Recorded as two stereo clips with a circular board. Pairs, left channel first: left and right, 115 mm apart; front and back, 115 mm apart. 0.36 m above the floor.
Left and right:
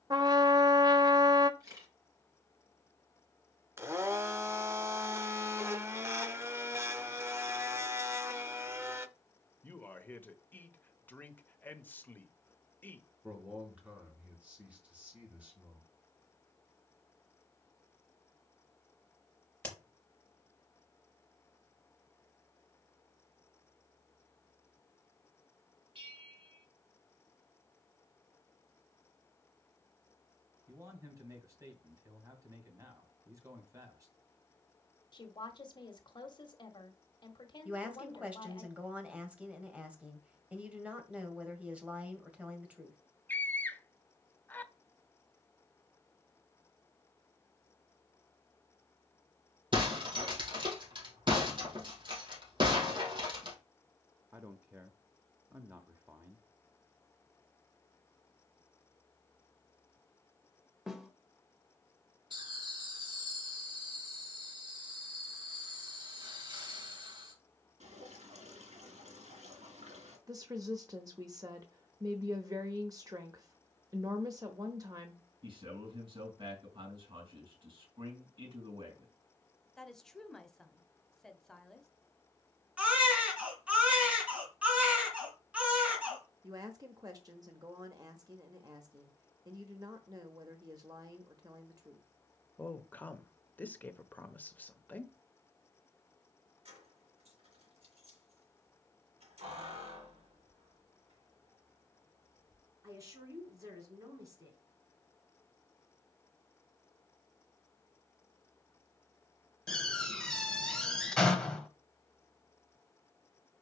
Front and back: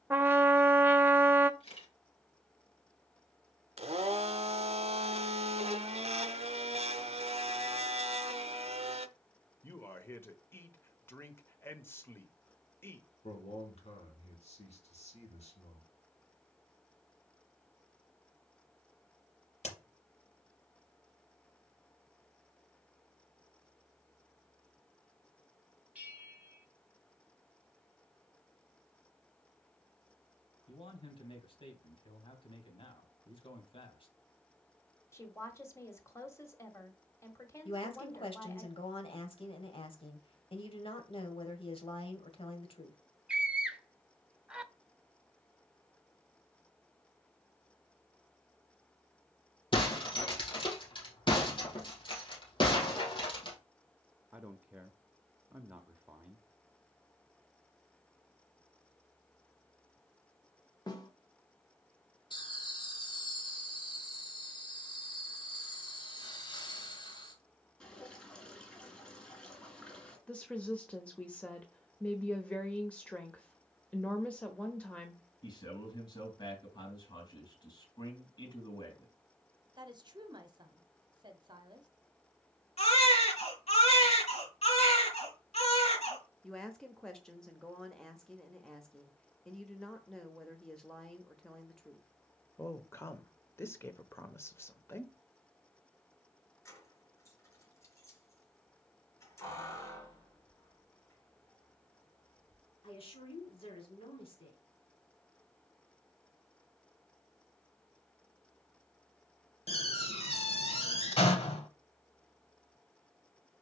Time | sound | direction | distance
0.1 | a trumpet | 115° right | 0.6 m
1.6 | a camera shutter | 35° right | 3.5 m
3.8 | a blender | 155° right | 0.6 m
9.6 | a man speaking | 40° left | 0.9 m
13.2 | a man speaking | 10° right | 3.5 m
19.6 | a crack | 15° left | 3.5 m
25.9 | a bell | 105° right | 1.4 m
30.7 | a man speaking | 30° right | 3 m
35.1 | a woman speaking | 60° left | 1.7 m
37.6 | a woman speaking | 15° right | 2 m
43.3 | a scream | 115° left | 0.8 m
49.7 | breaking glass | 45° right | 3 m
54.3 | a man speaking | 120° right | 0.8 m
60.9 | a snare drum | 5° right | 1.4 m
62.3 | laughter | 45° right | 4 m
67.8 | dripping | 80° right | 2.5 m
70.3 | a woman speaking | 70° right | 1.0 m
75.4 | a man speaking | 50° right | 4 m
79.8 | a woman speaking | 175° left | 1.0 m
82.8 | a baby crying | 10° right | 3 m
86.4 | a woman speaking | 80° right | 1.0 m
92.6 | a woman speaking | 35° left | 1.0 m
96.7 | keys jangling | 65° right | 3 m
102.8 | a woman speaking | 30° right | 4 m
109.7 | a door slam | 10° left | 1.5 m